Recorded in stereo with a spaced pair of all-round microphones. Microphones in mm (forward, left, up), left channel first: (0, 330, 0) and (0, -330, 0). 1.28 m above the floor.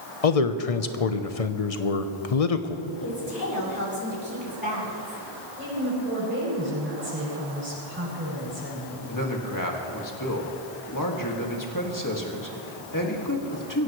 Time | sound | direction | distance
0.2 | a man speaking | 60° left (ahead or behind) | 0.9 m
3.0 | a woman speaking | 30° left (ahead or behind) | 4.5 m
5.6 | a woman speaking | 15° right (ahead or behind) | 7.5 m
9.1 | a man speaking | 30° left (ahead or behind) | 2 m